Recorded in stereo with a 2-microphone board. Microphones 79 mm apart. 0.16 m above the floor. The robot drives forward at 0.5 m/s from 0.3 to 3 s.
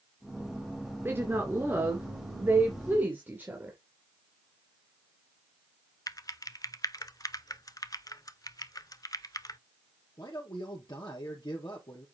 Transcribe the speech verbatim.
They did not love, they pleased each other. Why don't we all die or give up when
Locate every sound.
1.1 s a woman speaking: 30° right (ahead or behind), 2.5 m; by 3.8 s 25° right (ahead or behind), 3 m
6.1 s typing on a keyboard: 50° left (ahead or behind), 0.5 m
10.2 s a man speaking: 65° left (ahead or behind), 3 m